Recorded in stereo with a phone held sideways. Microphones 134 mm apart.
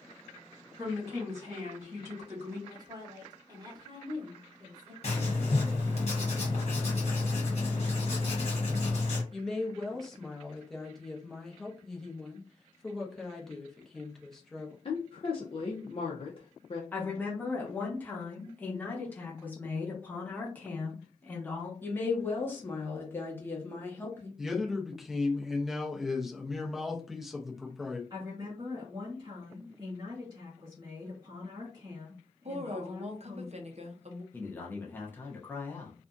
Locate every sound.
0.8 s a woman speaking: 40° right (ahead or behind), 1.4 m
2.7 s a woman speaking: 30° right (ahead or behind), 1.0 m
5.0 s writing: 50° left (ahead or behind), 1.2 m
9.3 s a woman speaking: 5° left (ahead or behind), 0.8 m
14.8 s a woman speaking: 45° left (ahead or behind), 0.6 m
16.9 s a woman speaking: 15° left (ahead or behind), 0.9 m
21.8 s a woman speaking: 15° left (ahead or behind), 1.0 m
24.4 s a man speaking: centre (ahead or behind), 0.7 m
28.1 s a woman speaking: 40° right (ahead or behind), 1.4 m
32.5 s a woman speaking: 55° right (ahead or behind), 0.6 m
34.3 s a man speaking: 15° left (ahead or behind), 0.7 m